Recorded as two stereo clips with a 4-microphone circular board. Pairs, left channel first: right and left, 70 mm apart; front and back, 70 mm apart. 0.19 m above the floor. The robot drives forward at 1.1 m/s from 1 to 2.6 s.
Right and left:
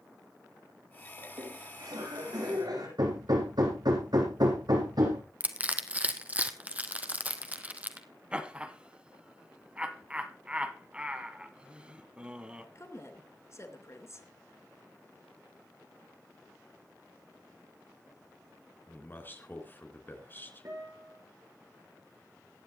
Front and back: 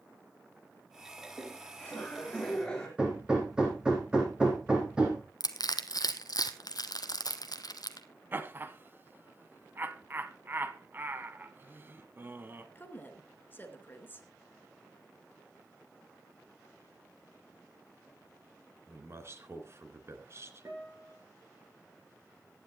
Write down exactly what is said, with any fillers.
Come then, said the prince. We must hope for the best.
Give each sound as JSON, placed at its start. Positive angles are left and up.
{"t": 1.2, "sound": "laughter", "azimuth_deg": 70, "distance_m": 8.0}
{"t": 3.0, "sound": "hammering", "azimuth_deg": 105, "distance_m": 4.5}
{"t": 5.4, "sound": "crushing", "azimuth_deg": 20, "distance_m": 1.1}
{"t": 8.3, "sound": "laughter", "azimuth_deg": 155, "distance_m": 1.1}
{"t": 12.8, "sound": "a woman speaking", "azimuth_deg": -55, "distance_m": 3.0}
{"t": 18.9, "sound": "a man speaking", "azimuth_deg": -140, "distance_m": 3.0}
{"t": 20.6, "sound": "a guitar", "azimuth_deg": 135, "distance_m": 8.0}